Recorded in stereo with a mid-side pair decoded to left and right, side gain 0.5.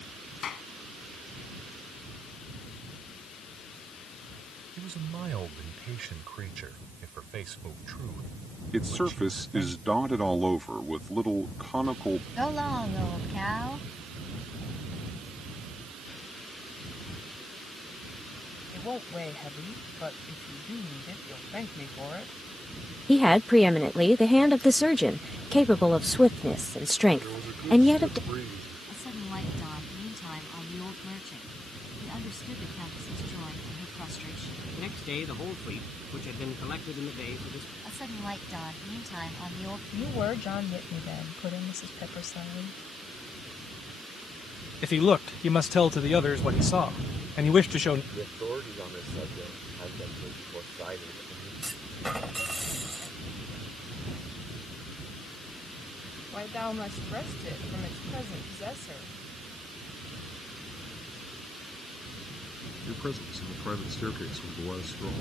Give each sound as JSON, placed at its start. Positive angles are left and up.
{"t": 0.4, "sound": "a clap", "azimuth_deg": 55}
{"t": 4.8, "sound": "a man speaking", "azimuth_deg": -55}
{"t": 8.7, "sound": "a man speaking", "azimuth_deg": -5}
{"t": 12.4, "sound": "a woman speaking", "azimuth_deg": -10}
{"t": 18.7, "sound": "a woman speaking", "azimuth_deg": 30}
{"t": 23.1, "sound": "a woman speaking", "azimuth_deg": 10}
{"t": 27.2, "sound": "a man speaking", "azimuth_deg": -65}
{"t": 28.9, "sound": "a woman speaking", "azimuth_deg": 35}
{"t": 34.8, "sound": "a man speaking", "azimuth_deg": 50}
{"t": 37.8, "sound": "a woman speaking", "azimuth_deg": 15}
{"t": 39.9, "sound": "a woman speaking", "azimuth_deg": 70}
{"t": 44.8, "sound": "a man speaking", "azimuth_deg": 45}
{"t": 48.1, "sound": "a man speaking", "azimuth_deg": -30}
{"t": 51.6, "sound": "a clunk", "azimuth_deg": -15}
{"t": 56.3, "sound": "a woman speaking", "azimuth_deg": 30}
{"t": 62.9, "sound": "a man speaking", "azimuth_deg": 25}